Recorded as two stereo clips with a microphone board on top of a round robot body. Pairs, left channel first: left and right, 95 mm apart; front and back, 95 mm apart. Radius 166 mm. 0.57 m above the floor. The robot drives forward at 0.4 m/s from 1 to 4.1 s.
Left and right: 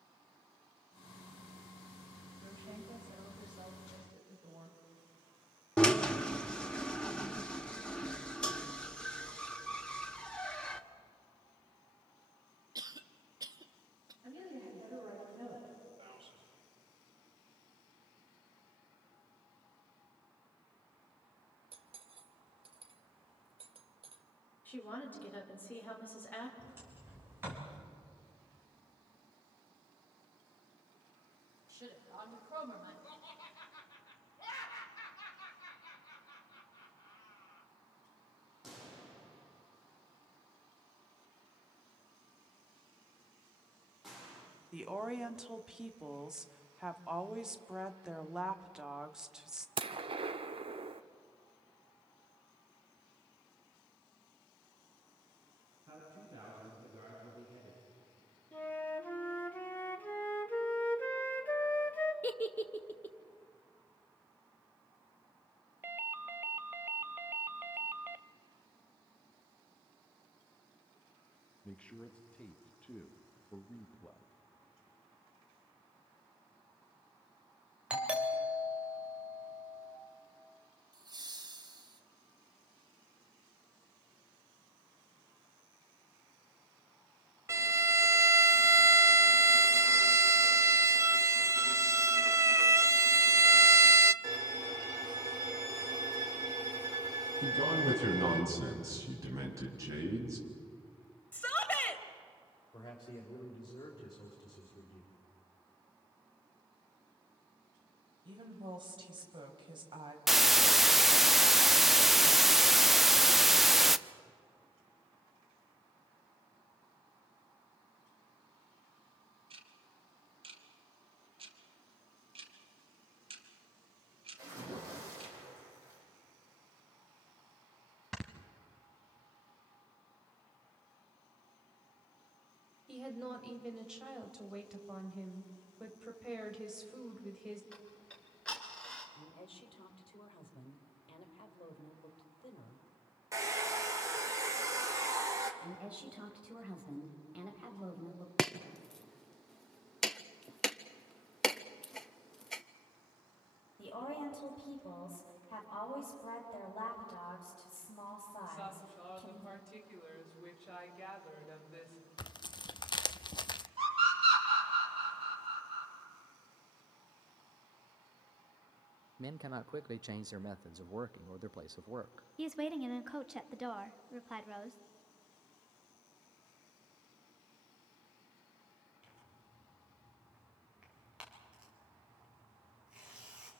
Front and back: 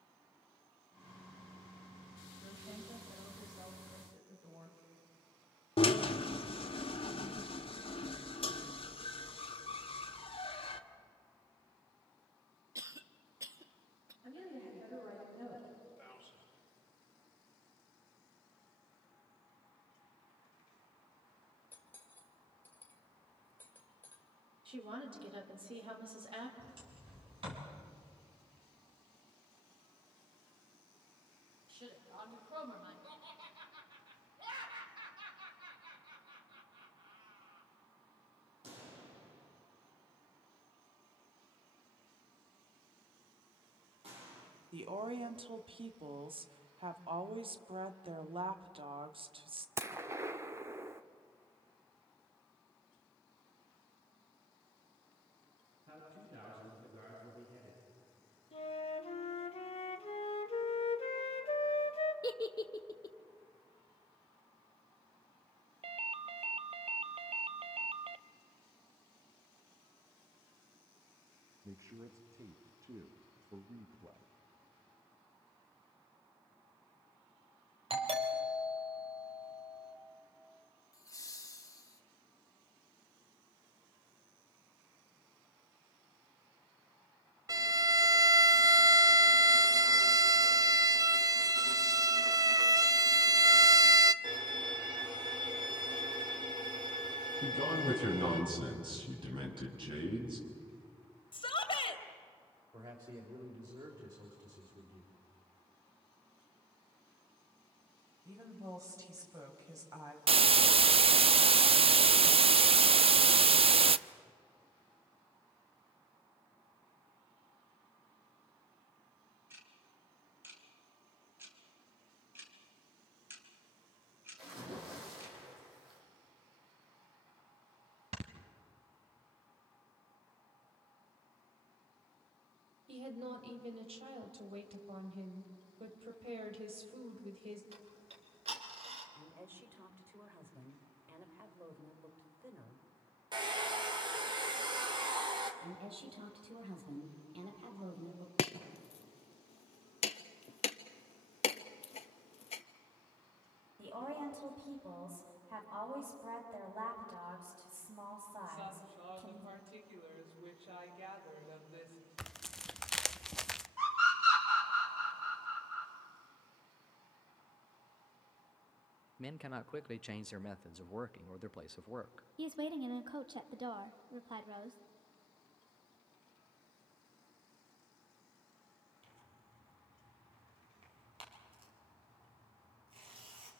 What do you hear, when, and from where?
2.4 s a woman speaking: 130° right, 5 m; by 4.8 s 135° right, 5.5 m
5.8 s a drill: 10° left, 1.6 m
12.8 s a cough: 130° right, 1.5 m
14.2 s a woman speaking: 145° right, 7.5 m
16.0 s a man speaking: 105° right, 3.5 m
21.7 s cutlery clinking: 70° right, 1.6 m
24.6 s a woman speaking: 160° left, 3 m
26.6 s a sliding door: 155° right, 5 m
31.7 s a woman speaking: 145° right, 4.5 m
33.0 s laughter: 140° left, 3.5 m
38.6 s a pop: straight behind, 9 m
44.7 s a woman speaking: 175° right, 1.4 m
49.8 s a gunshot: 120° right, 0.9 m
55.9 s a man speaking: 150° right, 9 m
58.5 s a flute: 15° left, 1.0 m
62.2 s a giggle: 25° left, 1.6 m
65.8 s a ringtone: 160° right, 0.5 m
71.6 s a man speaking: 160° left, 1.4 m
77.9 s a doorbell: 170° right, 4 m
80.9 s laughter: 60° right, 2.5 m
87.5 s a violin: 140° right, 0.8 m
94.2 s a violin: 145° right, 3.5 m
97.4 s a man speaking: 145° right, 5.5 m
101.3 s a shout: 20° left, 2.5 m
102.7 s a man speaking: 140° left, 4 m
108.2 s a woman speaking: 125° right, 5 m
110.3 s a hiss: 175° right, 0.6 m
119.5 s ticking: 115° right, 3 m
124.4 s a splash: 150° right, 8 m
128.1 s snoring: 175° left, 0.6 m
132.9 s a woman speaking: 175° right, 3.5 m
137.7 s ticking: 170° left, 3 m
139.2 s a woman speaking: 110° left, 2.5 m
143.3 s a hair dryer: 145° right, 2 m
145.6 s a woman speaking: 170° right, 3.5 m
148.4 s chopping: 5° left, 0.6 m
153.8 s a woman speaking: 135° left, 3.5 m
158.5 s a woman speaking: 175° left, 4 m
162.2 s tearing paper: 85° left, 0.7 m
163.8 s a scream: 115° right, 9 m
169.2 s a man speaking: 85° right, 0.8 m
172.4 s a woman speaking: 175° right, 1.2 m
179.0 s tearing paper: 170° right, 4 m